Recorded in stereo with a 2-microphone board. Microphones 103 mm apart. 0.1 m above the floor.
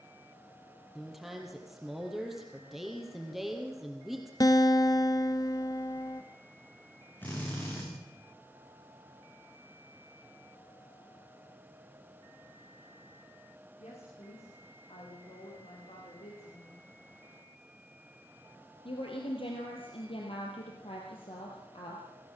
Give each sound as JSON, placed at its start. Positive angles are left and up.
{"t": 0.9, "sound": "a woman speaking", "side_deg": 0, "distance_m": 3.0}
{"t": 4.4, "sound": "a guitar", "side_deg": 35, "distance_m": 0.9}
{"t": 7.2, "sound": "a drill", "side_deg": 20, "distance_m": 6.5}
{"t": 13.8, "sound": "a woman speaking", "side_deg": 80, "distance_m": 8.0}
{"t": 18.9, "sound": "a woman speaking", "side_deg": 60, "distance_m": 3.0}